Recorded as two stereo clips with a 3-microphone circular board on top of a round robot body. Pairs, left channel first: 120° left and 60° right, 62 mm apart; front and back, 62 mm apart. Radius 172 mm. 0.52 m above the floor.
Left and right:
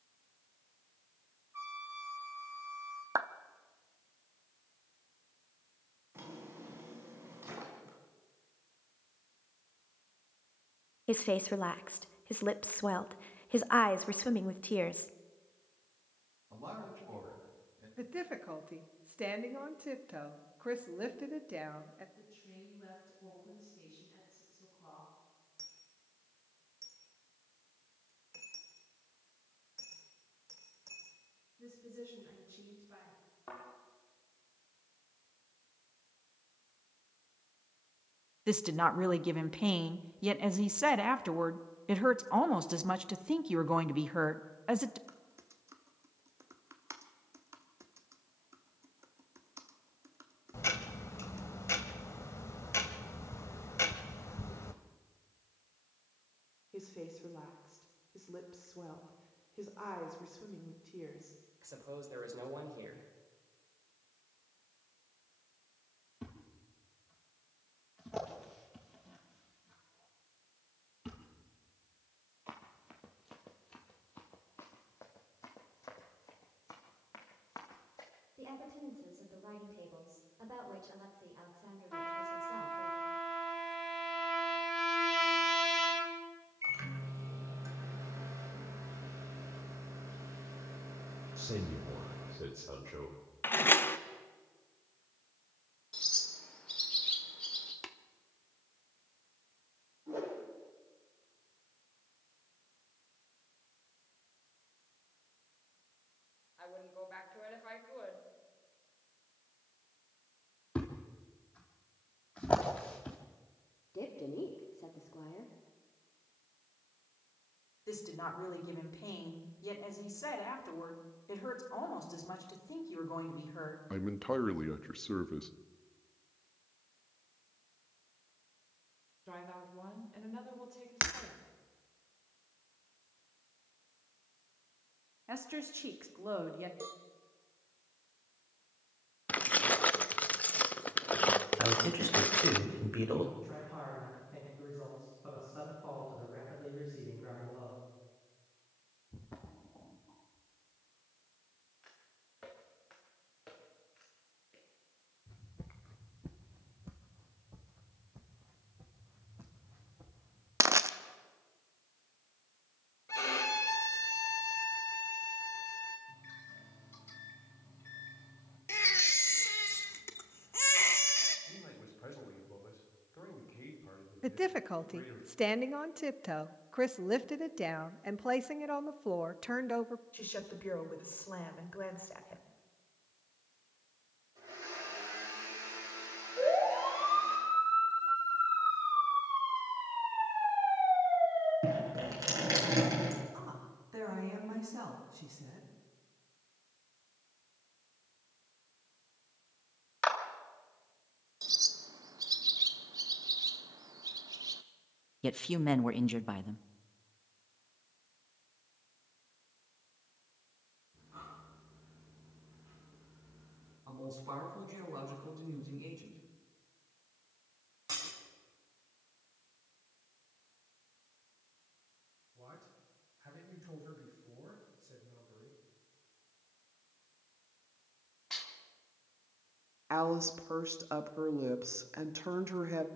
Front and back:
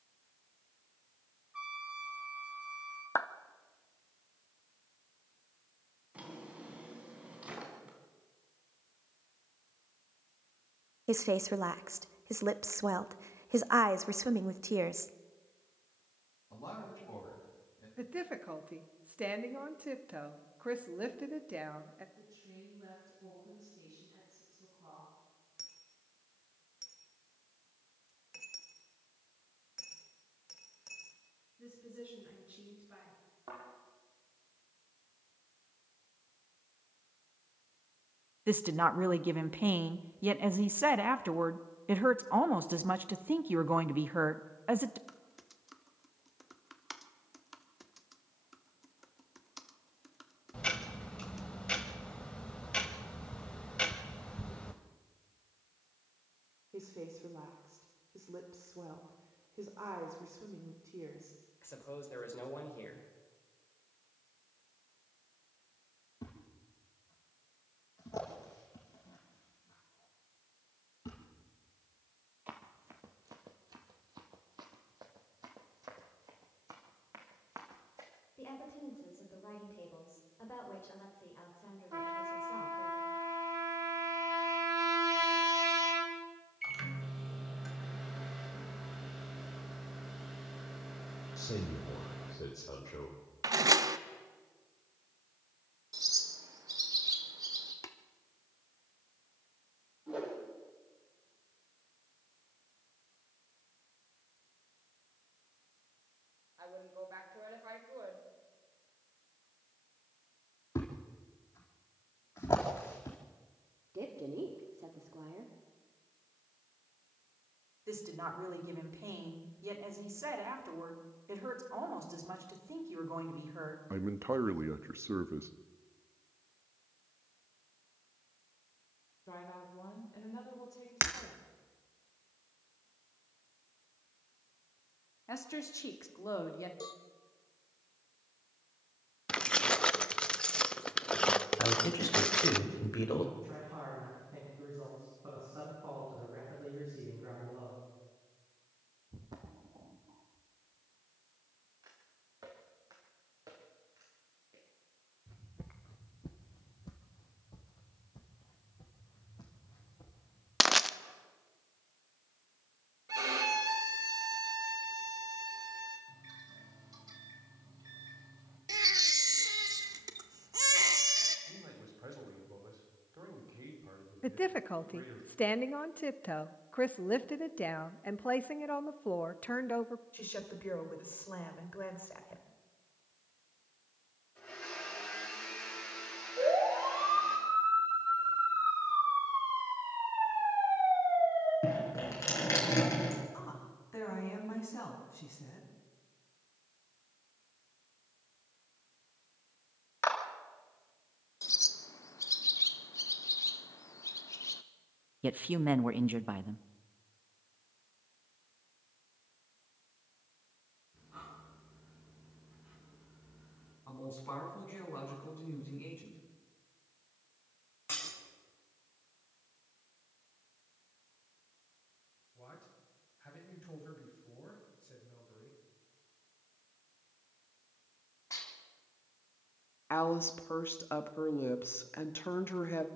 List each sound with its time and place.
1.5 s a trumpet: 100° right, 4 m
3.1 s a clap: 40° right, 0.9 m
6.1 s a drawer: 110° right, 3 m
11.1 s a woman speaking: 175° left, 0.9 m
16.5 s a man speaking: 30° right, 5.5 m
18.0 s a woman speaking: 115° right, 1.7 m
22.1 s a woman speaking: 165° right, 9 m
25.6 s a dropped coin: 95° right, 1.5 m
31.6 s a woman speaking: 110° right, 8.5 m
33.5 s a thud: straight behind, 7.5 m
38.5 s a woman speaking: 130° right, 0.9 m
45.1 s typing on a keyboard: 90° right, 1.3 m
50.5 s ticking: 75° left, 0.8 m
56.7 s a woman speaking: 140° right, 1.8 m
61.6 s a man speaking: 45° right, 3.5 m
66.2 s a thud: 30° left, 3.5 m
72.5 s running footsteps: 115° right, 0.9 m; by 78.1 s 150° left, 2.5 m
78.4 s a woman speaking: 50° right, 3.5 m
81.9 s a trumpet: 155° right, 2.5 m
86.6 s a microwave: 90° right, 3.5 m
91.4 s a man speaking: 20° right, 2.5 m
93.4 s a door slam: 175° left, 0.7 m
95.9 s a bird: 165° right, 2.5 m
97.8 s tapping: 35° left, 1.0 m
100.1 s a whoosh: 105° right, 10 m
106.6 s a woman speaking: 160° right, 3.5 m
110.8 s a thud: 50° left, 3 m
113.9 s a woman speaking: 155° left, 1.9 m
117.9 s a woman speaking: 145° left, 2.5 m
123.9 s a man speaking: 155° right, 1.1 m
129.3 s a woman speaking: 25° left, 3.5 m
131.0 s breaking glass: 125° right, 1.4 m
135.3 s a woman speaking: 20° right, 2 m
136.8 s a cowbell: 10° right, 0.8 m
139.3 s keys jangling: 70° left, 0.7 m
141.6 s a man speaking: 15° right, 3 m
143.3 s a man speaking: 140° right, 7.5 m
149.1 s footsteps: 175° right, 1.7 m; by 154.7 s 150° right, 5 m
155.3 s footsteps: 145° left, 0.6 m; by 160.5 s 15° right, 4.5 m
160.6 s crushing: 90° right, 0.8 m
163.1 s a violin: 160° left, 2.0 m
166.1 s a microwave: 175° left, 3.5 m
168.7 s a baby crying: 170° left, 1.1 m
171.5 s a man speaking: 160° left, 4 m
174.2 s a woman speaking: 5° left, 0.8 m
180.1 s a woman speaking: 60° left, 2.5 m
184.3 s a blender: 70° right, 10 m
186.4 s a siren: 155° right, 6.5 m; by 191.5 s 135° right, 9.5 m
191.6 s dripping: 40° right, 5.5 m
193.3 s a woman speaking: 45° right, 5.5 m
200.0 s a clap: 50° left, 2.5 m
201.4 s a bird: 40° right, 0.5 m
205.2 s a man speaking: 170° right, 0.6 m
210.9 s breathing: 105° right, 8 m
213.9 s a man speaking: 55° right, 6 m
217.9 s breaking glass: 50° right, 6.5 m
222.3 s a man speaking: 70° right, 4 m
228.3 s dishes clattering: 35° left, 3.5 m
229.9 s a woman speaking: 40° right, 1.5 m